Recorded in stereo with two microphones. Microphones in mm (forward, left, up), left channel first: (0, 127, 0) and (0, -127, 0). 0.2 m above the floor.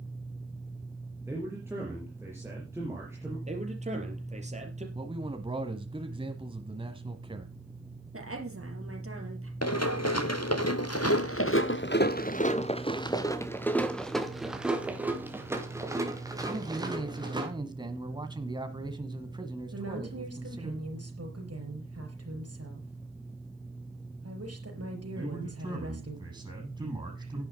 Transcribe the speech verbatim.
They were determined, they said, to march to... They were determined, they said, to... What we want abroad is good examples of the national care. The exile, my darling... Were watching the operations of the prisoners. The mountaineer's companion spoke again, half to himself. I wish that my dear ones had a resting... They said, to march to...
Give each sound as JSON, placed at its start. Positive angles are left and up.
{"t": 1.3, "sound": "a man speaking", "side_deg": -10, "distance_m": 4.0}
{"t": 3.5, "sound": "a man speaking", "side_deg": -25, "distance_m": 4.0}
{"t": 5.0, "sound": "a man speaking", "side_deg": -20, "distance_m": 1.1}
{"t": 8.1, "sound": "a woman speaking", "side_deg": -60, "distance_m": 4.0}
{"t": 9.6, "sound": "running footsteps", "side_deg": 80, "distance_m": 1.6}
{"t": 16.5, "sound": "a man speaking", "side_deg": -15, "distance_m": 1.6}
{"t": 19.7, "sound": "a woman speaking", "side_deg": -70, "distance_m": 4.5}
{"t": 25.1, "sound": "a man speaking", "side_deg": -15, "distance_m": 8.0}